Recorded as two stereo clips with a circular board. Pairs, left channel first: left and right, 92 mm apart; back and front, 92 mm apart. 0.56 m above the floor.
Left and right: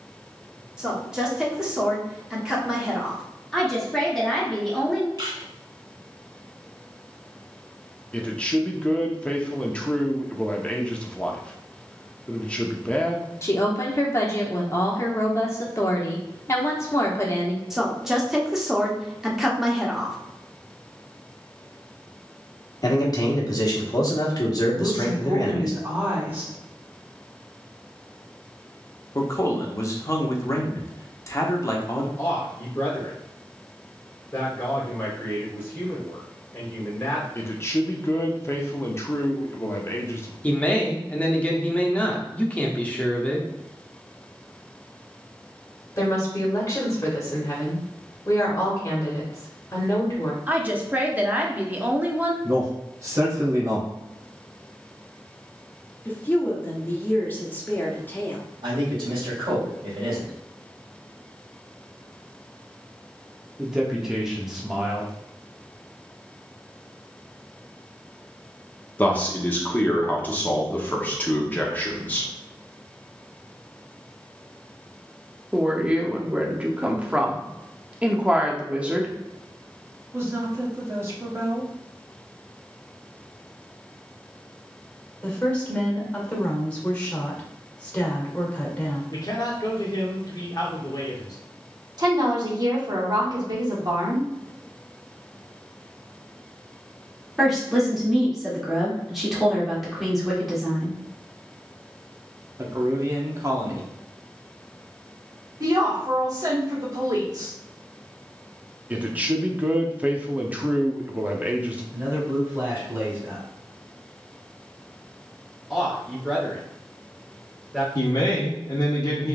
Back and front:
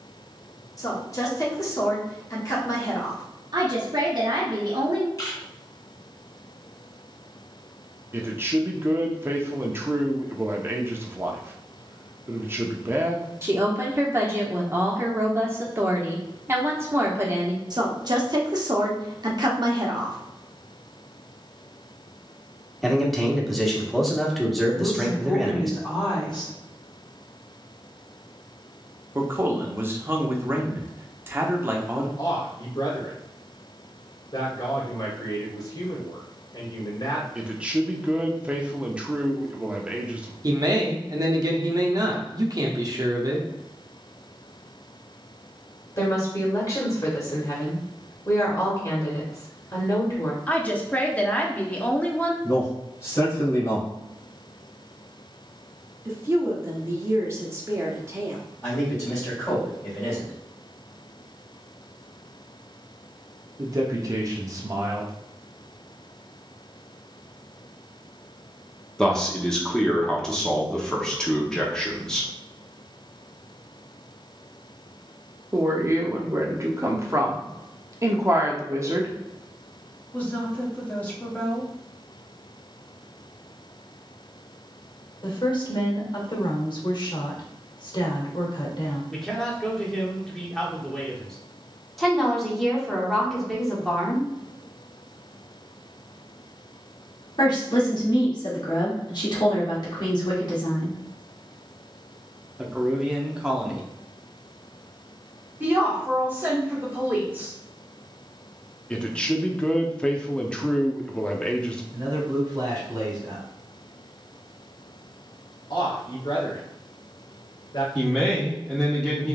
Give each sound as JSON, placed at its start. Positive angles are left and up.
{"t": 0.8, "sound": "a woman speaking", "azimuth_deg": -170, "distance_m": 1.4}
{"t": 3.5, "sound": "a woman speaking", "azimuth_deg": 5, "distance_m": 0.9}
{"t": 5.2, "sound": "a camera shutter", "azimuth_deg": -130, "distance_m": 1.9}
{"t": 8.1, "sound": "a man speaking", "azimuth_deg": 30, "distance_m": 0.7}
{"t": 13.4, "sound": "a woman speaking", "azimuth_deg": 50, "distance_m": 1.0}
{"t": 17.7, "sound": "a woman speaking", "azimuth_deg": -5, "distance_m": 0.9}
{"t": 22.8, "sound": "a man speaking", "azimuth_deg": 90, "distance_m": 1.2}
{"t": 24.7, "sound": "a woman speaking", "azimuth_deg": -155, "distance_m": 1.9}
{"t": 29.1, "sound": "a man speaking", "azimuth_deg": 55, "distance_m": 0.8}
{"t": 32.2, "sound": "a man speaking", "azimuth_deg": 155, "distance_m": 1.3}
{"t": 37.4, "sound": "a man speaking", "azimuth_deg": 65, "distance_m": 0.7}
{"t": 40.4, "sound": "a man speaking", "azimuth_deg": 20, "distance_m": 0.9}
{"t": 46.0, "sound": "a woman speaking", "azimuth_deg": 140, "distance_m": 1.5}
{"t": 50.5, "sound": "a woman speaking", "azimuth_deg": -130, "distance_m": 0.8}
{"t": 52.4, "sound": "a man speaking", "azimuth_deg": -130, "distance_m": 1.6}
{"t": 56.0, "sound": "a woman speaking", "azimuth_deg": 35, "distance_m": 0.9}
{"t": 58.6, "sound": "a man speaking", "azimuth_deg": -120, "distance_m": 2.0}
{"t": 63.6, "sound": "a man speaking", "azimuth_deg": -10, "distance_m": 0.8}
{"t": 69.0, "sound": "a man speaking", "azimuth_deg": 110, "distance_m": 0.9}
{"t": 75.5, "sound": "a woman speaking", "azimuth_deg": -20, "distance_m": 0.8}
{"t": 80.1, "sound": "a woman speaking", "azimuth_deg": -120, "distance_m": 1.3}
{"t": 85.2, "sound": "a woman speaking", "azimuth_deg": 160, "distance_m": 1.4}
{"t": 89.1, "sound": "a man speaking", "azimuth_deg": 95, "distance_m": 1.4}
{"t": 92.0, "sound": "a woman speaking", "azimuth_deg": -90, "distance_m": 1.4}
{"t": 97.4, "sound": "a woman speaking", "azimuth_deg": 180, "distance_m": 1.5}
{"t": 102.6, "sound": "a man speaking", "azimuth_deg": -75, "distance_m": 0.9}
{"t": 105.6, "sound": "a woman speaking", "azimuth_deg": -60, "distance_m": 1.8}
{"t": 108.9, "sound": "a man speaking", "azimuth_deg": -125, "distance_m": 0.6}
{"t": 111.9, "sound": "a man speaking", "azimuth_deg": -30, "distance_m": 2.0}
{"t": 115.7, "sound": "a man speaking", "azimuth_deg": -175, "distance_m": 1.5}
{"t": 118.0, "sound": "a man speaking", "azimuth_deg": 90, "distance_m": 1.0}